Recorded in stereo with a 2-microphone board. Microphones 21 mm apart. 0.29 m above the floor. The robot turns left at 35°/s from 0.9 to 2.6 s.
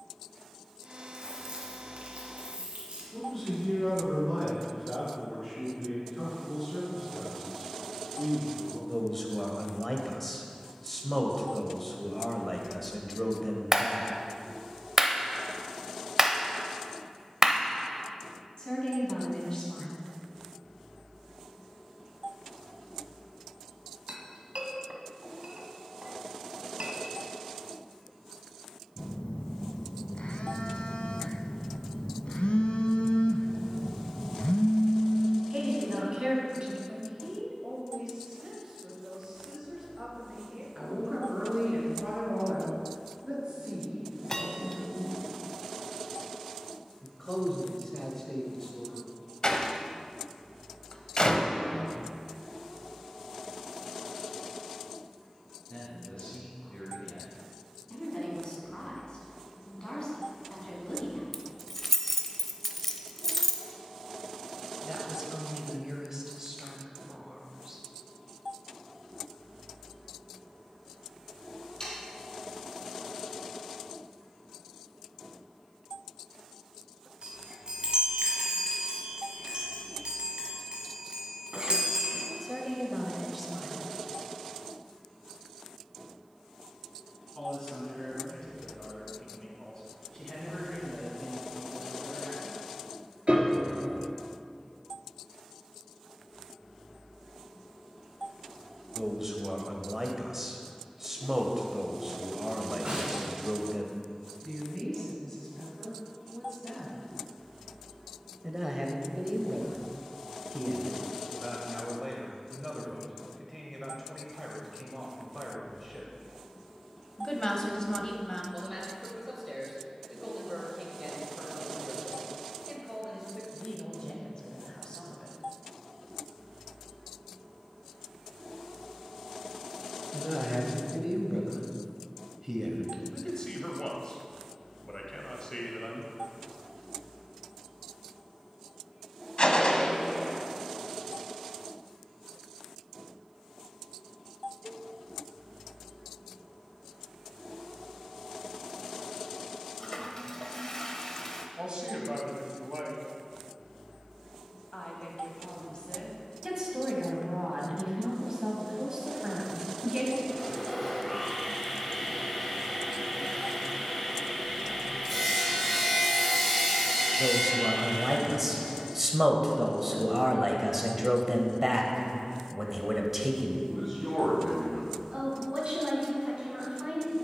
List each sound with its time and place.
1.1 s keys jangling: 45° right, 1.8 m; by 3.0 s 100° right, 1.8 m
3.1 s a man speaking: 10° left (ahead or behind), 3.5 m
8.9 s a man speaking: 10° left (ahead or behind), 1.1 m
13.7 s a clap: 20° right (ahead or behind), 0.7 m
18.6 s a woman speaking: 35° left (ahead or behind), 2 m
24.1 s a clink: 60° right (ahead or behind), 1.1 m
29.0 s a phone buzzing: 75° left (ahead or behind), 0.6 m
35.5 s a woman speaking: 50° right (ahead or behind), 1.8 m
36.9 s a woman speaking: 25° right (ahead or behind), 1.2 m
40.8 s a woman speaking: 45° right (ahead or behind), 3 m
44.3 s a bell: 30° left (ahead or behind), 0.6 m
47.0 s a man speaking: 25° left (ahead or behind), 1.2 m
49.4 s a door slam: 45° left (ahead or behind), 0.7 m
55.7 s a man speaking: 60° left (ahead or behind), 2.5 m
57.9 s a woman speaking: 40° left (ahead or behind), 3 m
61.3 s keys jangling: 15° left (ahead or behind), 0.6 m
64.8 s a woman speaking: 25° right (ahead or behind), 1.3 m
71.8 s sawing: 40° left (ahead or behind), 2.5 m
77.2 s a chime: 45° right (ahead or behind), 1.3 m
82.4 s a woman speaking: centre (ahead or behind), 1.0 m
87.3 s a man speaking: 30° left (ahead or behind), 1.9 m
93.3 s a piano: 75° right (ahead or behind), 2.5 m
99.0 s a man speaking: 15° right (ahead or behind), 0.9 m
102.8 s a snare drum: 45° right (ahead or behind), 3.5 m
104.4 s a woman speaking: 20° left (ahead or behind), 2.5 m
108.4 s a man speaking: 20° right (ahead or behind), 0.9 m
111.3 s a man speaking: centre (ahead or behind), 1.0 m
117.2 s a woman speaking: 30° left (ahead or behind), 1.1 m
118.5 s a man speaking: 5° right (ahead or behind), 1.4 m
123.5 s a woman speaking: 40° left (ahead or behind), 1.6 m
130.1 s a man speaking: 20° right (ahead or behind), 1.1 m
133.1 s a man speaking: 35° left (ahead or behind), 1.1 m
139.4 s a gunshot: 50° left (ahead or behind), 0.8 m
144.6 s a cowbell: 5° left (ahead or behind), 1.3 m
149.8 s a toilet flushing: 25° left (ahead or behind), 0.7 m
151.6 s a man speaking: 50° right (ahead or behind), 1.5 m
154.7 s a woman speaking: 50° left (ahead or behind), 1.7 m
156.4 s a woman speaking: 30° right (ahead or behind), 1.9 m
160.3 s sawing: 10° left (ahead or behind), 1.5 m
167.2 s a man speaking: 10° right (ahead or behind), 0.9 m
173.7 s a man speaking: 5° left (ahead or behind), 3 m
175.1 s a woman speaking: 50° right (ahead or behind), 2.5 m